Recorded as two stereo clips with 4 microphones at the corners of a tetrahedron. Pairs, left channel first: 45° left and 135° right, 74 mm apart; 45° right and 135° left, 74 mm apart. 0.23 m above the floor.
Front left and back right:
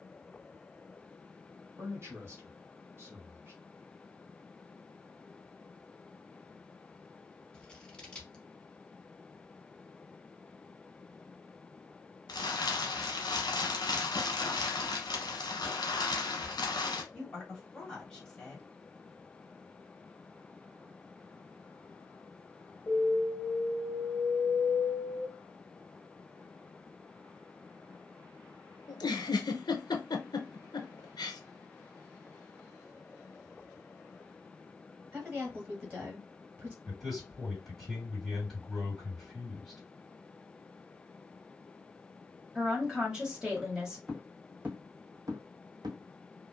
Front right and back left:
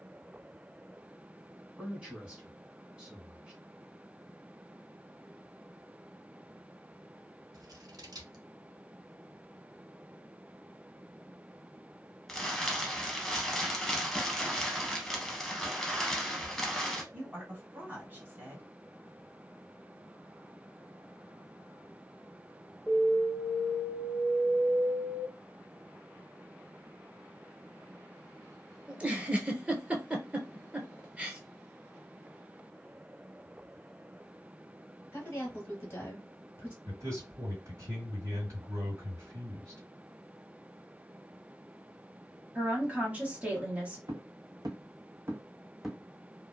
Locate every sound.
1.8 s a man speaking: 155° right, 1.4 m
7.5 s scissors: 120° left, 0.7 m
12.3 s crumpling: 40° left, 0.8 m
17.1 s a woman speaking: 115° left, 1.2 m
22.9 s an alarm: 30° left, 1.3 m
28.9 s a giggle: 60° left, 0.6 m
35.1 s a woman speaking: 75° right, 1.1 m
36.9 s a man speaking: 125° left, 2 m
42.5 s a woman speaking: 165° left, 1.1 m
44.1 s footsteps: 140° left, 0.9 m; by 46.0 s 135° right, 0.7 m